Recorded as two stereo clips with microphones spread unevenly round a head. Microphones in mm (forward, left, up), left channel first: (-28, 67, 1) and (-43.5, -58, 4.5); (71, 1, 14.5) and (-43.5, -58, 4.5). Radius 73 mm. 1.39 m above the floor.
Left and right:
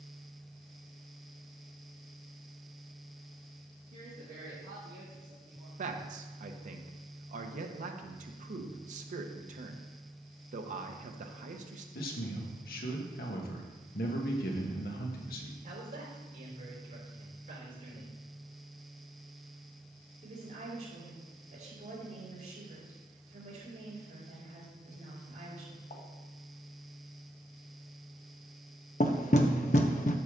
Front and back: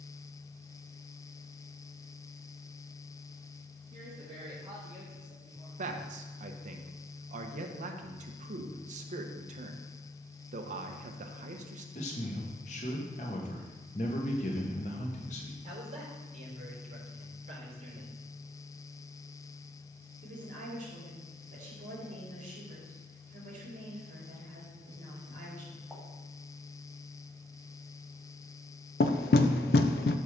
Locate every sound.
3.9 s a woman speaking: 120° right, 2 m; by 5.7 s 30° right, 1.6 m
5.8 s a man speaking: 125° right, 1.0 m
11.9 s a man speaking: 75° left, 1.3 m
15.6 s a man speaking: 115° right, 4 m
20.2 s a woman speaking: 125° right, 4 m
25.9 s a pop: 115° left, 1.5 m
29.0 s knocking: 40° left, 0.5 m